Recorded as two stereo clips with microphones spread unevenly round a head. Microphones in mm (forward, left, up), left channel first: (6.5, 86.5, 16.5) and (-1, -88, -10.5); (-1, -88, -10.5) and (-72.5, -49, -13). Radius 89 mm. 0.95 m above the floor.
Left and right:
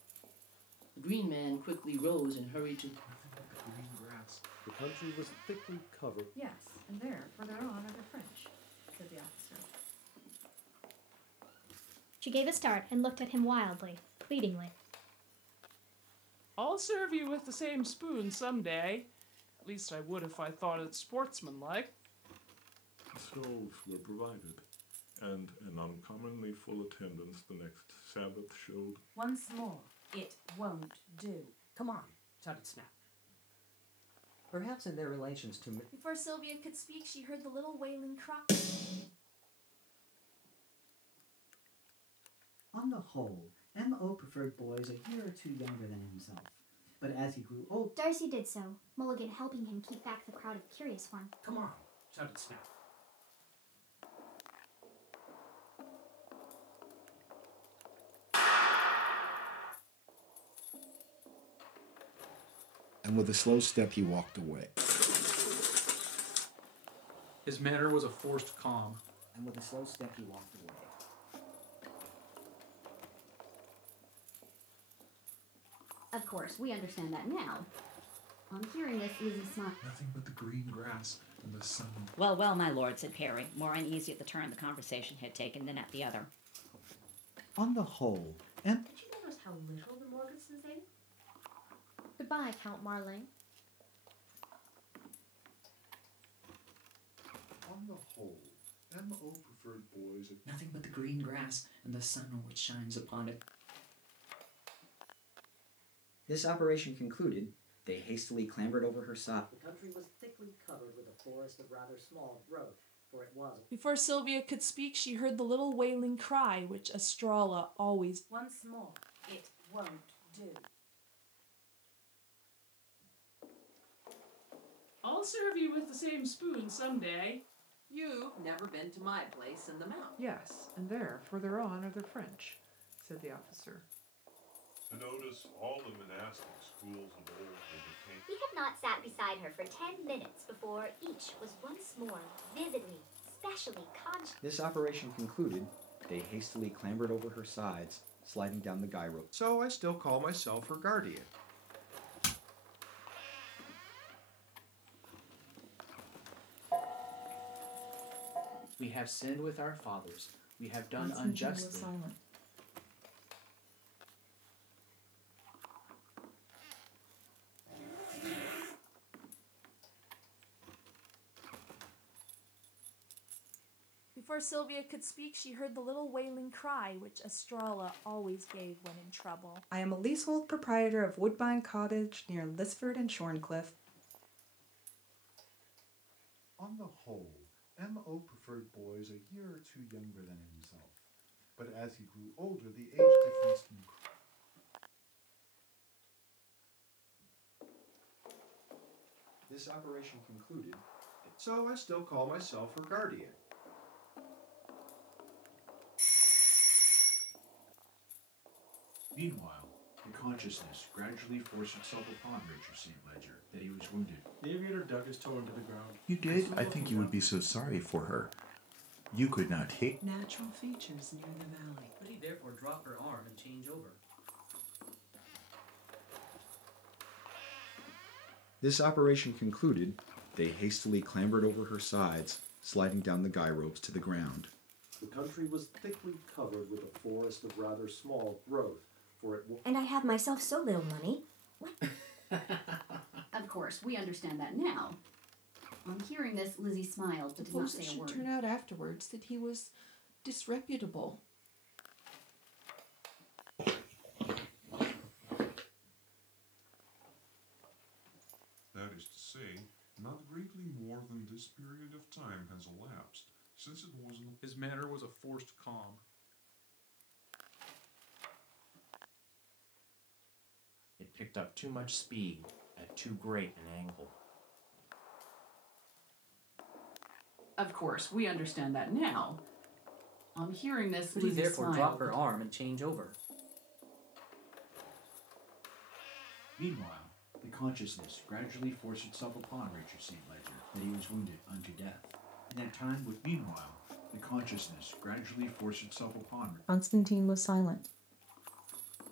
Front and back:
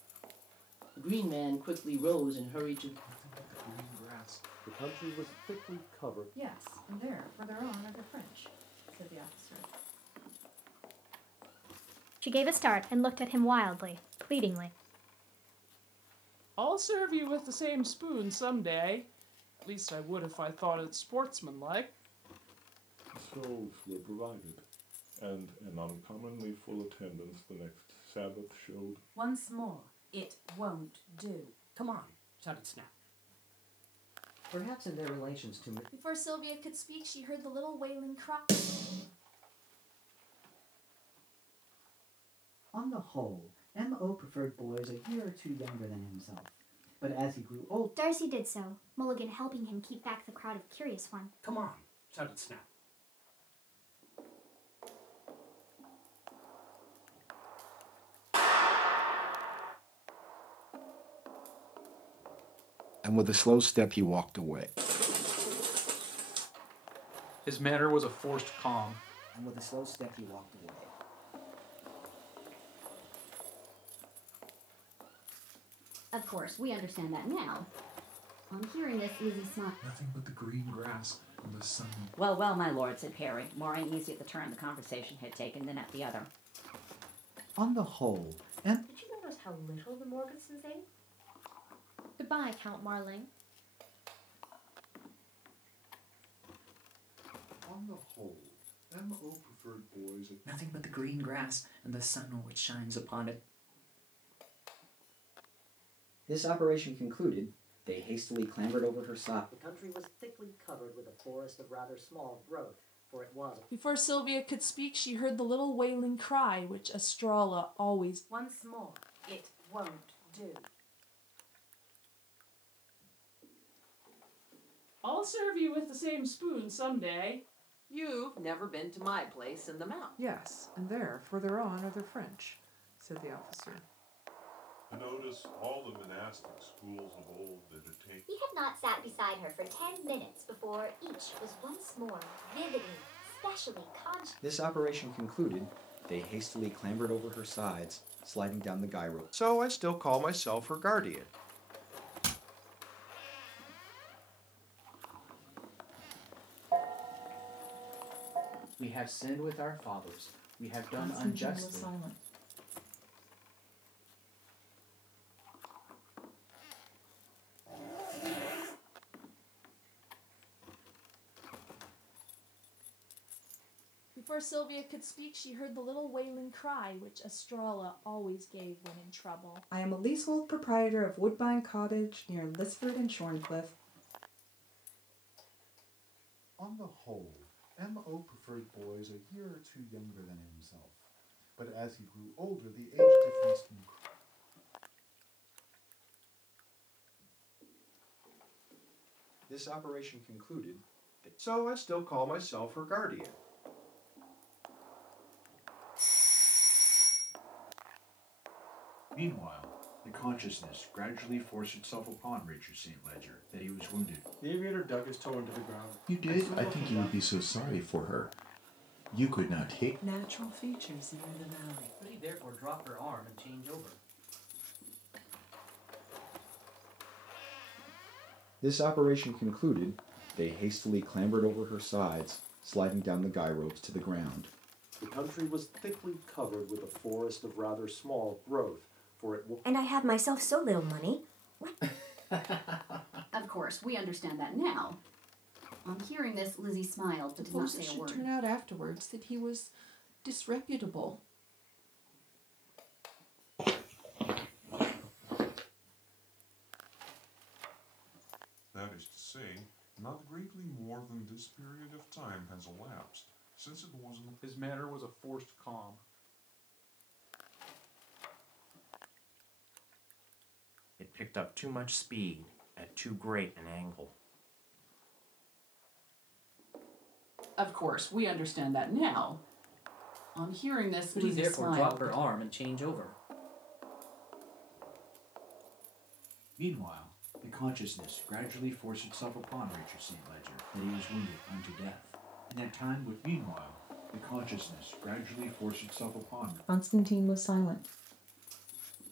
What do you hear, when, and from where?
1.0 s a woman speaking: 45° left, 1.3 m
3.0 s a man speaking: 170° right, 3 m
4.7 s a man speaking: 40° left, 0.6 m
6.3 s a woman speaking: 170° left, 1.4 m
12.2 s a woman speaking: 140° right, 0.5 m
16.6 s a woman speaking: straight behind, 0.7 m
23.1 s a man speaking: 100° left, 0.8 m
29.2 s a woman speaking: 175° left, 1.4 m
31.8 s a man speaking: 160° left, 0.8 m
34.5 s a man speaking: 15° left, 0.8 m
35.9 s a woman speaking: 170° right, 1.6 m
38.5 s a snare drum: 135° left, 1.5 m
42.7 s a man speaking: 95° left, 1.6 m
48.0 s a woman speaking: 155° right, 0.9 m
51.4 s a man speaking: 90° right, 2 m
58.3 s a clap: 105° left, 2.5 m
63.0 s a man speaking: 130° right, 0.5 m
64.8 s a bird: 115° left, 0.5 m
67.5 s a man speaking: 105° right, 1.2 m
69.3 s a man speaking: 165° right, 1.5 m
76.1 s a woman speaking: 170° left, 0.8 m
79.8 s a man speaking: 160° left, 1.7 m
82.2 s a woman speaking: 40° left, 0.6 m
87.6 s a man speaking: 145° left, 0.6 m
88.9 s a woman speaking: 95° right, 2.5 m
92.2 s a woman speaking: 160° left, 0.7 m
97.7 s a man speaking: 135° left, 2 m
100.5 s a man speaking: 150° right, 1.5 m
106.3 s a man speaking: 110° left, 1.1 m
109.5 s a man speaking: 125° right, 2.0 m
113.7 s a woman speaking: 40° right, 0.5 m
118.3 s a woman speaking: 135° right, 2 m
125.0 s a woman speaking: 115° left, 2 m
127.9 s a woman speaking: 105° right, 2.5 m
130.2 s a woman speaking: 170° right, 0.8 m
134.9 s a man speaking: 170° left, 3 m
138.3 s a woman speaking: 175° left, 3.5 m
144.4 s a man speaking: 130° right, 0.7 m
149.3 s a man speaking: 115° right, 0.7 m
152.2 s hammering: 115° left, 2.0 m
156.7 s a bell: 170° left, 0.8 m
158.8 s a man speaking: 25° left, 1.1 m
161.0 s a woman speaking: 25° right, 1.1 m
167.7 s a zipper: 70° right, 1.5 m
174.2 s a woman speaking: 5° left, 0.5 m
179.7 s a woman speaking: 10° right, 0.9 m
186.6 s a man speaking: straight behind, 3 m
193.0 s a piano: 105° left, 0.7 m
199.5 s a man speaking: 115° right, 1.8 m
201.4 s a man speaking: 100° right, 1.8 m
206.0 s a doorbell: 15° left, 1.9 m
209.2 s a man speaking: 95° right, 2.5 m
214.4 s a man speaking: 85° right, 1.4 m
216.1 s a man speaking: 5° left, 0.6 m
220.0 s a woman speaking: 90° right, 1.5 m
222.0 s a man speaking: 75° left, 1.9 m
228.6 s a man speaking: 100° left, 0.6 m
235.0 s a man speaking: 110° right, 2 m
239.7 s a woman speaking: 155° right, 0.9 m
241.8 s laughter: 65° right, 1.2 m
243.3 s a woman speaking: 165° right, 1.7 m
247.4 s a woman speaking: 150° left, 0.9 m
253.6 s footsteps: 105° right, 1.1 m; by 255.7 s straight behind, 1.6 m
258.7 s a man speaking: 75° right, 1.9 m
264.4 s a man speaking: 60° left, 0.8 m
271.0 s a man speaking: 150° right, 1.0 m
277.6 s a woman speaking: 170° left, 1.9 m
281.1 s a man speaking: 20° right, 1.0 m
286.6 s a man speaking: 155° left, 1.6 m
293.2 s a man speaking: 95° left, 1.3 m
296.7 s a woman speaking: 15° left, 0.6 m